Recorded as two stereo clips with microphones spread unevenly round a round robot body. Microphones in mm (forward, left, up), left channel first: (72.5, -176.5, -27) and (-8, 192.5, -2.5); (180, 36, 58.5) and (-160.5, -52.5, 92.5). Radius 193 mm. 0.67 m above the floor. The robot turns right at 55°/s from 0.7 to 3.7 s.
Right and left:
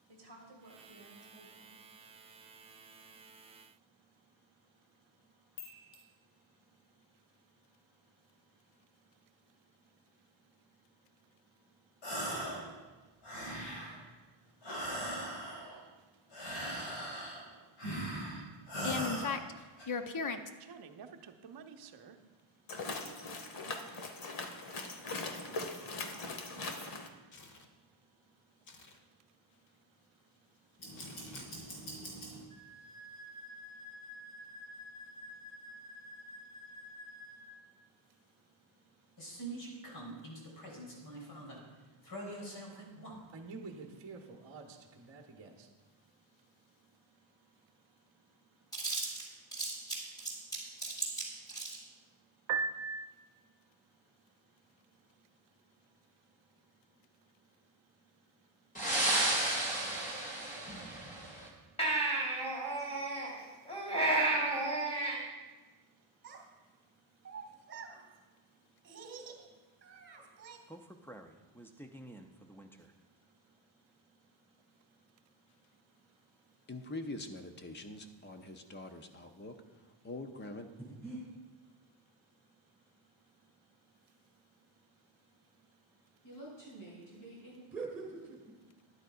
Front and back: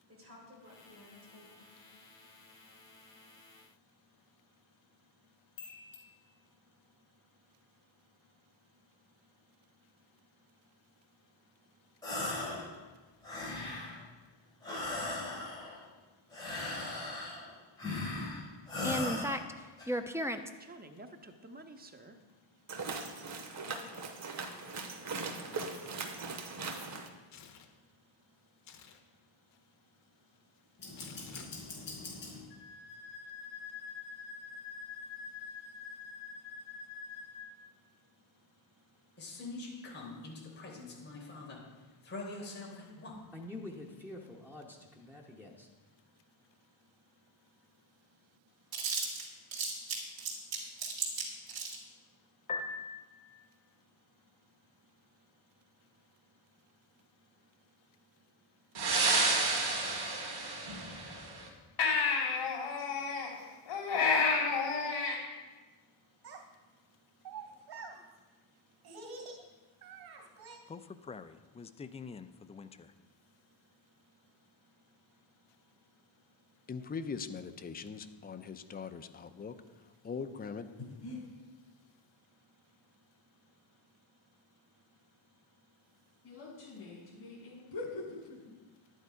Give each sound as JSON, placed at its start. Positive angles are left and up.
{"t": 0.1, "sound": "a woman speaking", "azimuth_deg": 140, "distance_m": 3.0}
{"t": 5.6, "sound": "a chime", "azimuth_deg": -45, "distance_m": 1.9}
{"t": 12.0, "sound": "a gasp", "azimuth_deg": -65, "distance_m": 4.0}
{"t": 18.8, "sound": "a woman speaking", "azimuth_deg": -80, "distance_m": 0.7}
{"t": 20.6, "sound": "a woman speaking", "azimuth_deg": 130, "distance_m": 0.8}
{"t": 22.7, "sound": "a rattle", "azimuth_deg": -120, "distance_m": 1.0}
{"t": 27.3, "sound": "tearing paper", "azimuth_deg": -30, "distance_m": 1.0}
{"t": 30.8, "sound": "ticking", "azimuth_deg": -45, "distance_m": 4.0}
{"t": 32.5, "sound": "a flute", "azimuth_deg": 0, "distance_m": 6.0}
{"t": 39.2, "sound": "a man speaking", "azimuth_deg": -45, "distance_m": 3.5}
{"t": 43.3, "sound": "a man speaking", "azimuth_deg": 105, "distance_m": 1.0}
{"t": 48.7, "sound": "chewing", "azimuth_deg": -155, "distance_m": 2.0}
{"t": 52.5, "sound": "a piano", "azimuth_deg": 90, "distance_m": 0.7}
{"t": 58.8, "sound": "breathing", "azimuth_deg": -150, "distance_m": 1.9}
{"t": 61.8, "sound": "a baby crying", "azimuth_deg": 0, "distance_m": 2.5}
{"t": 66.2, "sound": "a child speaking", "azimuth_deg": 165, "distance_m": 2.0}
{"t": 70.7, "sound": "a man speaking", "azimuth_deg": -10, "distance_m": 0.5}
{"t": 76.7, "sound": "a man speaking", "azimuth_deg": -35, "distance_m": 0.6}
{"t": 80.8, "sound": "breathing", "azimuth_deg": 5, "distance_m": 5.5}
{"t": 86.2, "sound": "a woman speaking", "azimuth_deg": -40, "distance_m": 6.0}
{"t": 87.7, "sound": "laughter", "azimuth_deg": 15, "distance_m": 3.0}